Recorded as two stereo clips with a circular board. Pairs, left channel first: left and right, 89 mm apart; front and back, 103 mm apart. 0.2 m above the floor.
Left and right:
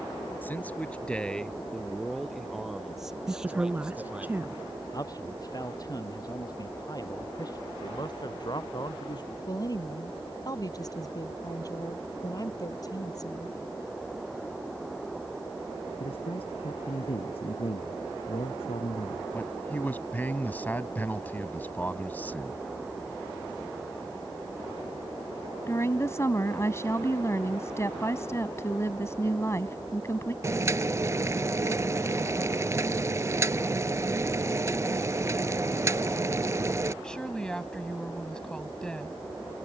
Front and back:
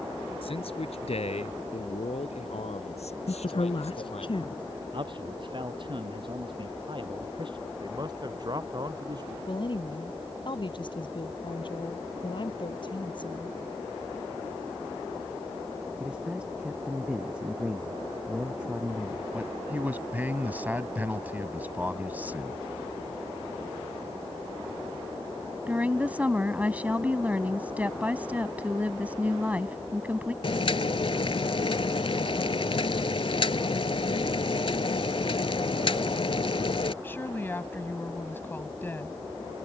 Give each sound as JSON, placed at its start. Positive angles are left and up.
{"t": 0.4, "sound": "a man speaking", "azimuth_deg": 20}
{"t": 3.3, "sound": "a woman speaking", "azimuth_deg": -20}
{"t": 4.9, "sound": "a man speaking", "azimuth_deg": 135}
{"t": 7.8, "sound": "a man speaking", "azimuth_deg": 130}
{"t": 9.5, "sound": "a woman speaking", "azimuth_deg": 40}
{"t": 16.0, "sound": "a man speaking", "azimuth_deg": 100}
{"t": 19.3, "sound": "a man speaking", "azimuth_deg": 130}
{"t": 25.7, "sound": "a woman speaking", "azimuth_deg": 115}
{"t": 30.4, "sound": "boiling", "azimuth_deg": -30}
{"t": 37.0, "sound": "a woman speaking", "azimuth_deg": 20}